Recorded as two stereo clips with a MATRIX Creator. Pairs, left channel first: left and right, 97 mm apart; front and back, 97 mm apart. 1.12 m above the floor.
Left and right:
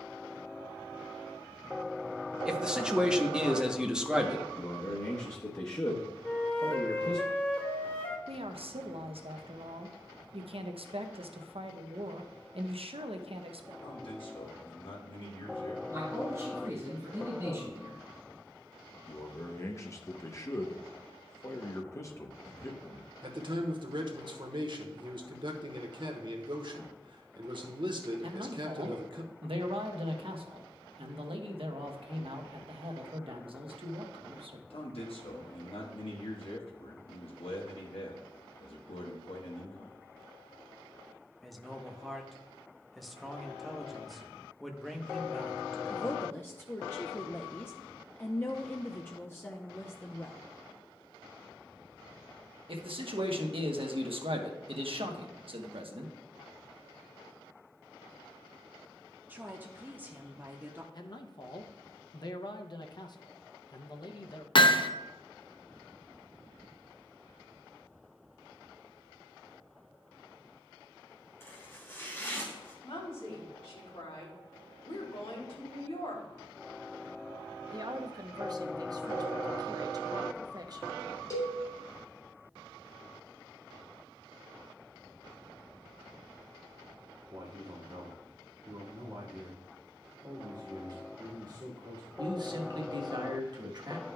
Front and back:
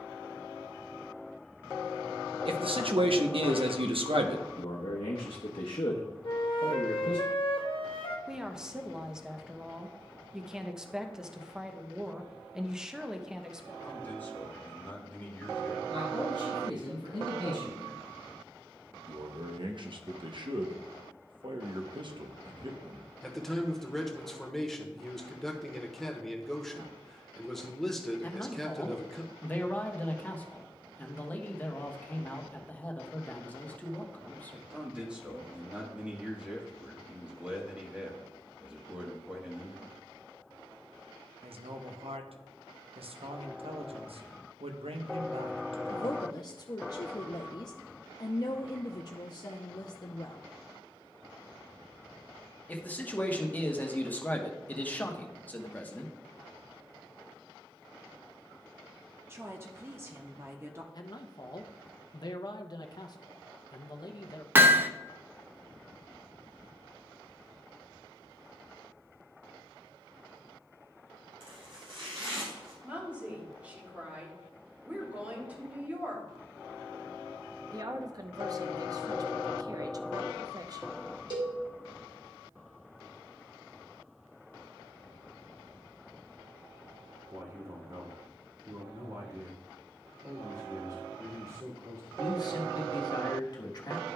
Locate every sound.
2.5 s a man speaking: 170° right, 0.9 m
4.6 s a man speaking: 30° left, 0.9 m
6.2 s a flute: 20° left, 0.8 m
8.3 s a woman speaking: 95° right, 0.7 m
13.8 s a man speaking: 70° left, 1.5 m
15.9 s a man speaking: 155° right, 3.5 m
19.1 s a man speaking: 145° left, 0.8 m
23.2 s a man speaking: 85° right, 1.1 m
28.2 s a man speaking: 70° right, 1.1 m
34.7 s a man speaking: 100° left, 1.3 m
41.4 s a man speaking: straight behind, 0.9 m
45.9 s a woman speaking: 30° left, 0.6 m
52.7 s a man speaking: 70° right, 1.1 m
59.3 s a woman speaking: 145° right, 0.7 m
60.9 s a man speaking: 45° left, 0.7 m
64.5 s hammering: 115° left, 0.6 m
71.4 s chopping: 155° left, 3.5 m
72.8 s a woman speaking: 105° left, 3 m
77.7 s a woman speaking: 135° right, 0.8 m
81.3 s a cowbell: 140° left, 1.9 m
87.3 s a man speaking: 140° right, 2 m
92.2 s a man speaking: 45° right, 1.2 m